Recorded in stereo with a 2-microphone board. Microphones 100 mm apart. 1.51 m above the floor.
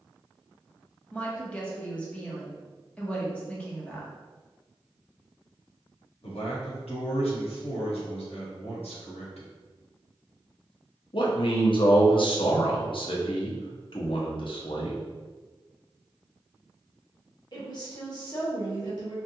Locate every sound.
1.1 s a woman speaking: 15° left (ahead or behind), 0.8 m
6.2 s a man speaking: 80° left, 1.0 m
11.1 s a man speaking: 60° left (ahead or behind), 0.6 m
17.5 s a woman speaking: 50° left (ahead or behind), 1.1 m